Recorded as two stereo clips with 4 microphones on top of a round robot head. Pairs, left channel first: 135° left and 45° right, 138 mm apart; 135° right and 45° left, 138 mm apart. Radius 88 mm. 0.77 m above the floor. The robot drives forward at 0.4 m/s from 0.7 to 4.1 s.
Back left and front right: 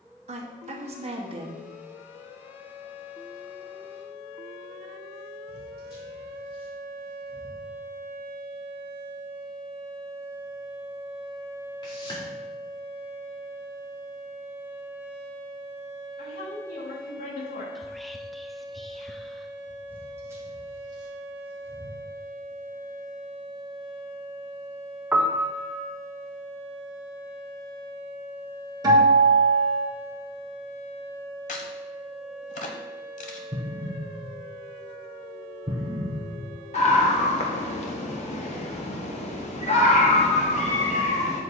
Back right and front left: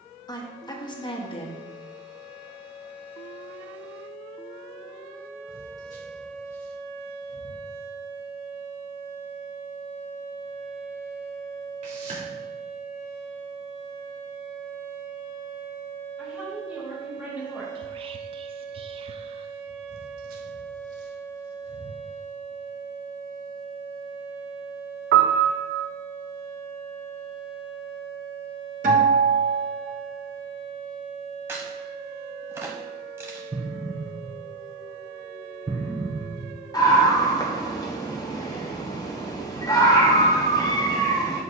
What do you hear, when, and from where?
0.3 s a woman speaking: 80° right, 1.2 m; by 1.7 s 100° right, 1.2 m
5.5 s footsteps: 160° left, 2.5 m
11.8 s a whoosh: 80° left, 3 m
16.2 s a woman speaking: 125° left, 3.5 m
17.8 s whispering: 45° left, 0.5 m
19.9 s footsteps: 35° left, 2.5 m; by 22.0 s straight ahead, 2.5 m
25.1 s a piano: 35° left, 0.7 m
28.8 s a guitar: 15° left, 2 m
31.5 s a crack: 115° left, 0.8 m
33.5 s an explosion: 15° right, 0.5 m
36.7 s a scream: 165° left, 1.2 m